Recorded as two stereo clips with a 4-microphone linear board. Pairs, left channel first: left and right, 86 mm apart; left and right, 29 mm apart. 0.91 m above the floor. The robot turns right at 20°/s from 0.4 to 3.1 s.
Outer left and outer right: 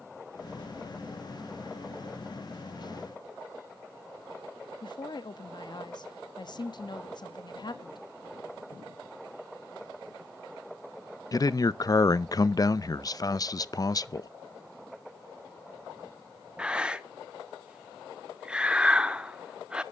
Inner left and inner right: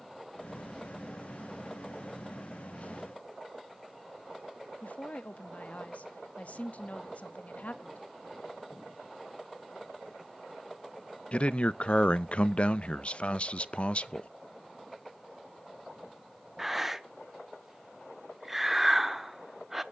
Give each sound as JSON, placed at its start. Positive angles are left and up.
{"t": 4.8, "sound": "a woman speaking", "side_deg": 55, "distance_m": 1.2}
{"t": 11.3, "sound": "a man speaking", "side_deg": 45, "distance_m": 0.5}
{"t": 16.6, "sound": "breathing", "side_deg": -10, "distance_m": 0.7}